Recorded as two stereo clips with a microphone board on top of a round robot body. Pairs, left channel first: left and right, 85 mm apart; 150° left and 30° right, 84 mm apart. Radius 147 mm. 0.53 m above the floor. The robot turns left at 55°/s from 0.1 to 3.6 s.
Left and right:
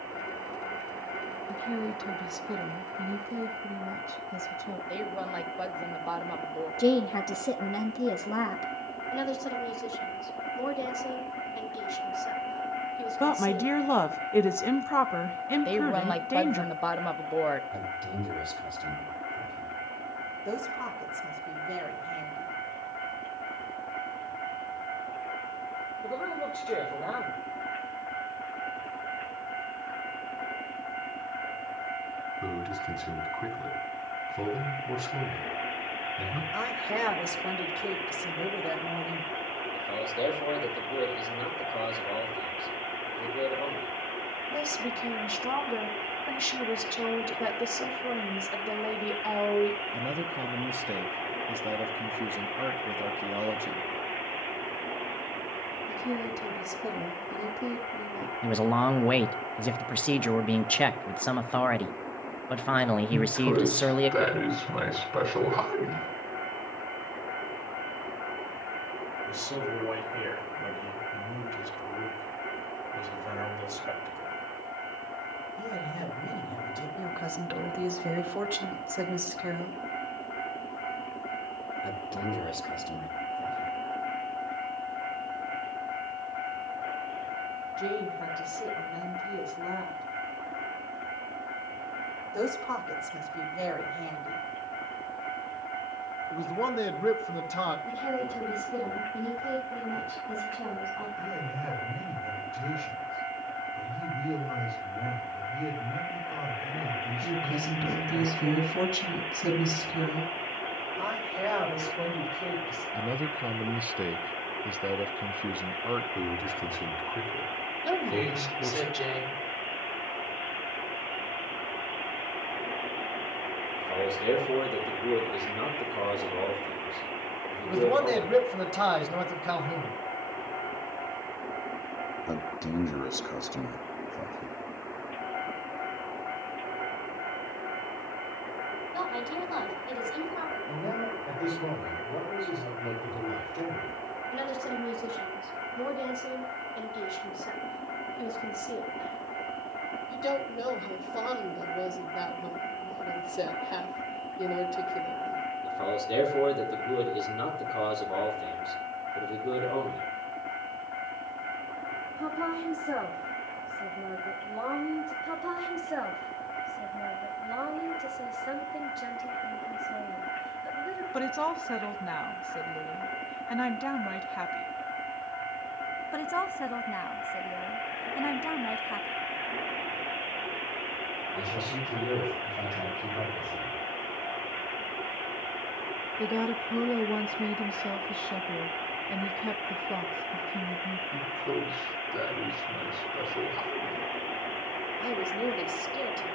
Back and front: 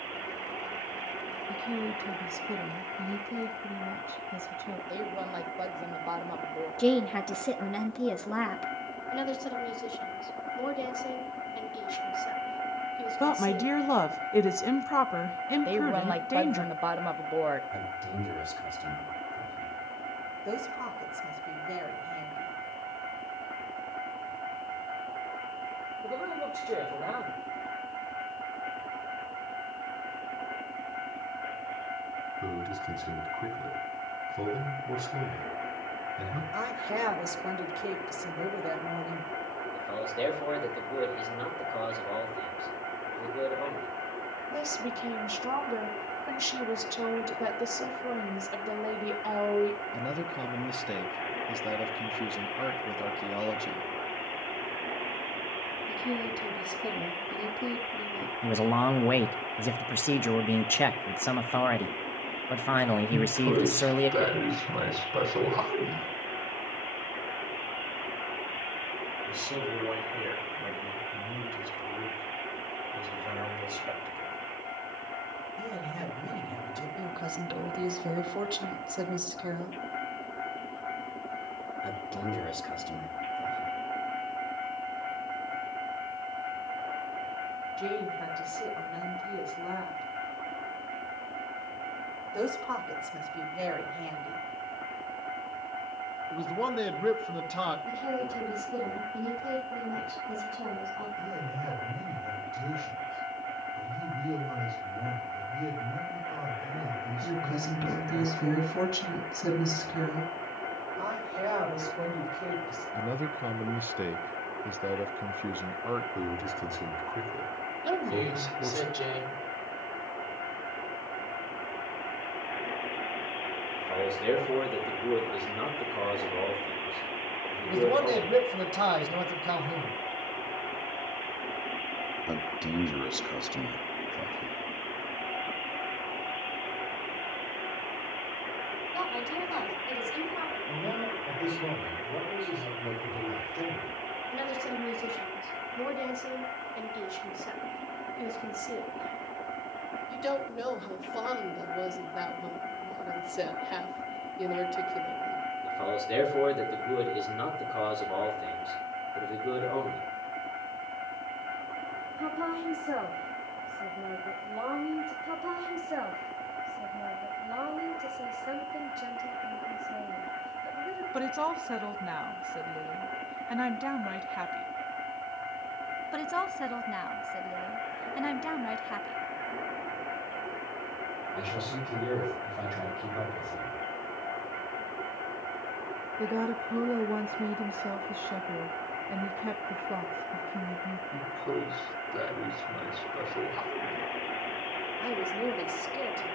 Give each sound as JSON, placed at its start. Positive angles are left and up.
{"t": 1.5, "sound": "a woman speaking", "azimuth_deg": 45, "distance_m": 1.2}
{"t": 4.9, "sound": "a woman speaking", "azimuth_deg": -20, "distance_m": 1.4}
{"t": 6.8, "sound": "a woman speaking", "azimuth_deg": 75, "distance_m": 1.0}
{"t": 9.1, "sound": "a woman speaking", "azimuth_deg": 125, "distance_m": 1.8}
{"t": 13.2, "sound": "a woman speaking", "azimuth_deg": 125, "distance_m": 0.8}
{"t": 15.7, "sound": "a woman speaking", "azimuth_deg": 20, "distance_m": 0.7}
{"t": 17.7, "sound": "a man speaking", "azimuth_deg": 90, "distance_m": 5.5}
{"t": 20.4, "sound": "a woman speaking", "azimuth_deg": 25, "distance_m": 3.5}
{"t": 26.0, "sound": "a man speaking", "azimuth_deg": 20, "distance_m": 2.5}
{"t": 32.4, "sound": "a man speaking", "azimuth_deg": 0, "distance_m": 5.5}
{"t": 36.5, "sound": "a woman speaking", "azimuth_deg": 15, "distance_m": 2.0}
{"t": 39.7, "sound": "a man speaking", "azimuth_deg": 85, "distance_m": 3.0}
{"t": 44.5, "sound": "a woman speaking", "azimuth_deg": 20, "distance_m": 2.5}
{"t": 49.9, "sound": "a man speaking", "azimuth_deg": -135, "distance_m": 0.9}
{"t": 55.9, "sound": "a woman speaking", "azimuth_deg": 140, "distance_m": 1.6}
{"t": 58.4, "sound": "a man speaking", "azimuth_deg": 140, "distance_m": 0.8}
{"t": 63.1, "sound": "a man speaking", "azimuth_deg": 10, "distance_m": 5.5}
{"t": 69.3, "sound": "a man speaking", "azimuth_deg": 35, "distance_m": 3.5}
{"t": 75.6, "sound": "a man speaking", "azimuth_deg": 65, "distance_m": 7.0}
{"t": 77.0, "sound": "a woman speaking", "azimuth_deg": -25, "distance_m": 1.8}
{"t": 81.8, "sound": "a man speaking", "azimuth_deg": 75, "distance_m": 2.5}
{"t": 87.8, "sound": "a woman speaking", "azimuth_deg": 70, "distance_m": 7.5}
{"t": 92.3, "sound": "a woman speaking", "azimuth_deg": 45, "distance_m": 3.5}
{"t": 96.3, "sound": "a man speaking", "azimuth_deg": 80, "distance_m": 1.4}
{"t": 97.9, "sound": "a woman speaking", "azimuth_deg": 25, "distance_m": 5.5}
{"t": 101.2, "sound": "a man speaking", "azimuth_deg": 10, "distance_m": 3.5}
{"t": 107.2, "sound": "a woman speaking", "azimuth_deg": 110, "distance_m": 4.0}
{"t": 111.0, "sound": "a woman speaking", "azimuth_deg": 5, "distance_m": 5.0}
{"t": 112.9, "sound": "a man speaking", "azimuth_deg": -45, "distance_m": 0.7}
{"t": 116.2, "sound": "a man speaking", "azimuth_deg": 20, "distance_m": 1.5}
{"t": 117.8, "sound": "a woman speaking", "azimuth_deg": 5, "distance_m": 3.0}
{"t": 123.7, "sound": "a man speaking", "azimuth_deg": 75, "distance_m": 3.0}
{"t": 127.7, "sound": "a man speaking", "azimuth_deg": -10, "distance_m": 3.0}
{"t": 132.3, "sound": "a man speaking", "azimuth_deg": 50, "distance_m": 1.1}
{"t": 138.9, "sound": "a woman speaking", "azimuth_deg": 100, "distance_m": 5.0}
{"t": 140.7, "sound": "a man speaking", "azimuth_deg": 85, "distance_m": 5.0}
{"t": 144.3, "sound": "a woman speaking", "azimuth_deg": 95, "distance_m": 3.0}
{"t": 150.1, "sound": "a woman speaking", "azimuth_deg": 55, "distance_m": 2.5}
{"t": 155.6, "sound": "a man speaking", "azimuth_deg": 80, "distance_m": 6.5}
{"t": 162.2, "sound": "a woman speaking", "azimuth_deg": 30, "distance_m": 2.0}
{"t": 165.2, "sound": "a woman speaking", "azimuth_deg": -5, "distance_m": 1.9}
{"t": 171.1, "sound": "a woman speaking", "azimuth_deg": 30, "distance_m": 0.9}
{"t": 176.1, "sound": "a woman speaking", "azimuth_deg": 85, "distance_m": 0.8}
{"t": 181.3, "sound": "a man speaking", "azimuth_deg": 70, "distance_m": 4.5}
{"t": 186.2, "sound": "a woman speaking", "azimuth_deg": 25, "distance_m": 0.8}
{"t": 191.1, "sound": "a man speaking", "azimuth_deg": 75, "distance_m": 6.0}
{"t": 195.0, "sound": "a woman speaking", "azimuth_deg": 85, "distance_m": 3.0}